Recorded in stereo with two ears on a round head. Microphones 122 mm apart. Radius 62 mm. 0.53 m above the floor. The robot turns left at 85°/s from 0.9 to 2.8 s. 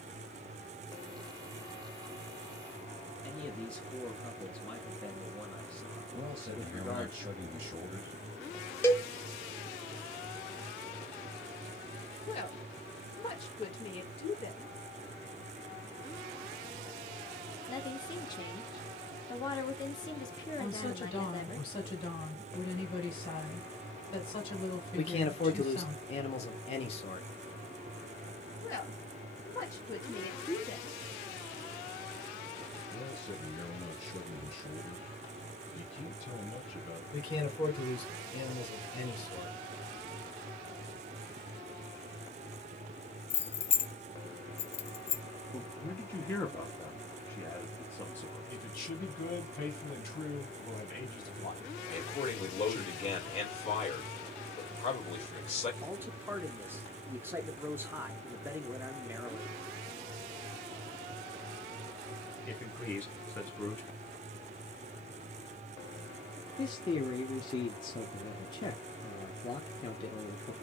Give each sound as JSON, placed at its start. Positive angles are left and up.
{"t": 3.2, "sound": "a man speaking", "side_deg": 10, "distance_m": 0.9}
{"t": 6.1, "sound": "a man speaking", "side_deg": -20, "distance_m": 1.4}
{"t": 8.8, "sound": "a cowbell", "side_deg": 15, "distance_m": 0.9}
{"t": 12.2, "sound": "a woman speaking", "side_deg": 45, "distance_m": 1.5}
{"t": 17.7, "sound": "a woman speaking", "side_deg": 30, "distance_m": 1.0}
{"t": 20.6, "sound": "a woman speaking", "side_deg": 40, "distance_m": 2.5}
{"t": 25.0, "sound": "a man speaking", "side_deg": 45, "distance_m": 1.1}
{"t": 28.6, "sound": "a woman speaking", "side_deg": 20, "distance_m": 1.2}
{"t": 32.9, "sound": "a man speaking", "side_deg": 45, "distance_m": 2.5}
{"t": 37.1, "sound": "a man speaking", "side_deg": 40, "distance_m": 2.5}
{"t": 43.3, "sound": "keys jangling", "side_deg": 45, "distance_m": 0.6}
{"t": 45.5, "sound": "a man speaking", "side_deg": 15, "distance_m": 1.0}
{"t": 48.5, "sound": "a man speaking", "side_deg": 75, "distance_m": 3.0}
{"t": 51.9, "sound": "a man speaking", "side_deg": 50, "distance_m": 2.5}
{"t": 55.8, "sound": "a man speaking", "side_deg": -15, "distance_m": 0.7}
{"t": 62.5, "sound": "a man speaking", "side_deg": 15, "distance_m": 1.1}
{"t": 66.6, "sound": "a man speaking", "side_deg": 35, "distance_m": 0.8}